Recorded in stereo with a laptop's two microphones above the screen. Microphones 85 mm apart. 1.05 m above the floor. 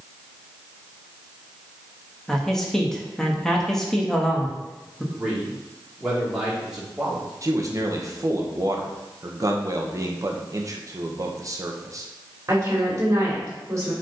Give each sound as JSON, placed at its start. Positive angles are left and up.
{"t": 2.3, "sound": "a man speaking", "side_deg": 5, "distance_m": 1.7}
{"t": 5.1, "sound": "a man speaking", "side_deg": -10, "distance_m": 2.5}
{"t": 7.4, "sound": "a man speaking", "side_deg": -40, "distance_m": 1.1}
{"t": 12.5, "sound": "a woman speaking", "side_deg": -30, "distance_m": 2.5}